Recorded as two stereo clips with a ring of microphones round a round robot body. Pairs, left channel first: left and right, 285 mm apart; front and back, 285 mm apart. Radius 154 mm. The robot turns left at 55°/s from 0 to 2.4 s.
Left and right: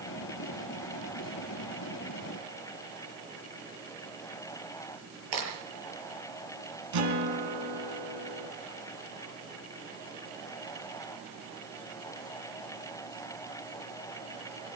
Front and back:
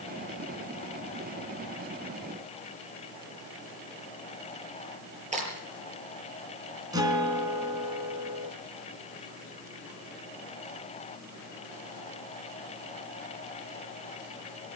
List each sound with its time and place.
5.3 s a crack: 115° right, 6.5 m
6.9 s a guitar: 105° right, 3 m